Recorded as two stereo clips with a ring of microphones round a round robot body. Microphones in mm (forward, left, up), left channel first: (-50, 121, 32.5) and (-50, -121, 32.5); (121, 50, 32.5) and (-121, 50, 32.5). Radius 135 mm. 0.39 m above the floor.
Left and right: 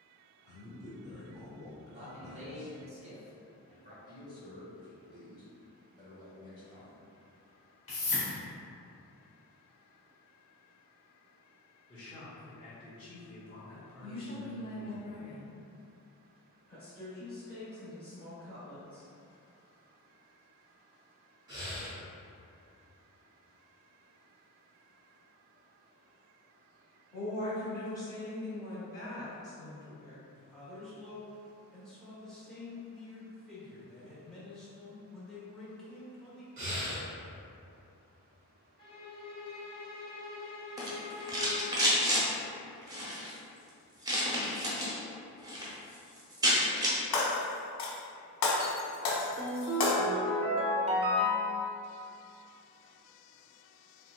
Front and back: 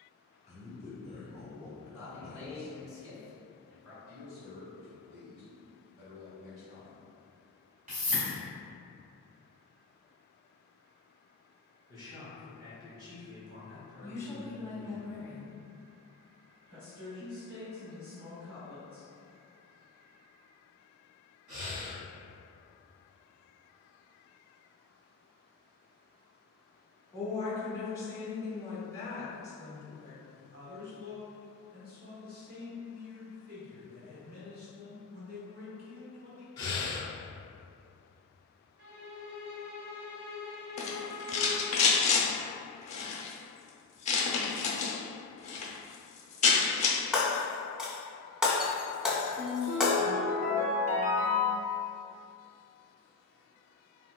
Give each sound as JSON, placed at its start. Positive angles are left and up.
{"t": 0.4, "sound": "a man speaking", "azimuth_deg": 25, "distance_m": 1.2}
{"t": 1.9, "sound": "a man speaking", "azimuth_deg": -120, "distance_m": 1.0}
{"t": 4.0, "sound": "a man speaking", "azimuth_deg": 155, "distance_m": 1.9}
{"t": 7.9, "sound": "a whoosh", "azimuth_deg": 135, "distance_m": 1.9}
{"t": 11.9, "sound": "a man speaking", "azimuth_deg": 130, "distance_m": 1.4}
{"t": 14.0, "sound": "a woman speaking", "azimuth_deg": 65, "distance_m": 1.0}
{"t": 16.7, "sound": "a woman speaking", "azimuth_deg": 175, "distance_m": 1.4}
{"t": 21.5, "sound": "breathing", "azimuth_deg": -165, "distance_m": 1.6}
{"t": 27.1, "sound": "a woman speaking", "azimuth_deg": 50, "distance_m": 1.3}
{"t": 30.4, "sound": "a man speaking", "azimuth_deg": 175, "distance_m": 1.2}
{"t": 36.6, "sound": "breathing", "azimuth_deg": -65, "distance_m": 0.9}
{"t": 38.8, "sound": "a violin", "azimuth_deg": 160, "distance_m": 1.5}
{"t": 40.8, "sound": "a rattle", "azimuth_deg": -30, "distance_m": 0.6}
{"t": 47.1, "sound": "breaking glass", "azimuth_deg": 95, "distance_m": 0.7}
{"t": 49.4, "sound": "a ringtone", "azimuth_deg": -140, "distance_m": 0.6}